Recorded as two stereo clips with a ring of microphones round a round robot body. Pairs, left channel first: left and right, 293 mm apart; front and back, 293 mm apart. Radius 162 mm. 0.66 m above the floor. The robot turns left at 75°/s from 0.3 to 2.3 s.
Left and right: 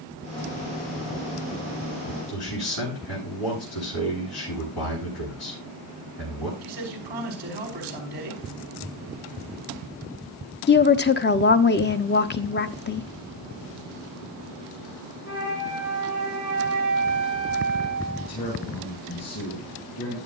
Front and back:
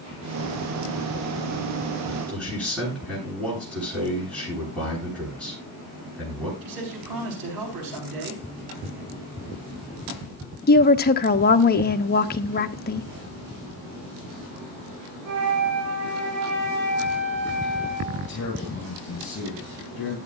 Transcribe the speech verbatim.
So she sent at once to say she would buy the dress. And what? She said she promised to help her someday. He overtook her a long way in, walking rapidly. Terrible one ensued. During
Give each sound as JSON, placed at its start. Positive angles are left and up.
{"t": 2.3, "sound": "a man speaking", "azimuth_deg": 90, "distance_m": 9.5}
{"t": 6.6, "sound": "a man speaking", "azimuth_deg": -150, "distance_m": 5.0}
{"t": 10.7, "sound": "a woman speaking", "azimuth_deg": 50, "distance_m": 1.2}
{"t": 15.2, "sound": "a flute", "azimuth_deg": 150, "distance_m": 7.0}
{"t": 18.3, "sound": "a man speaking", "azimuth_deg": 55, "distance_m": 4.5}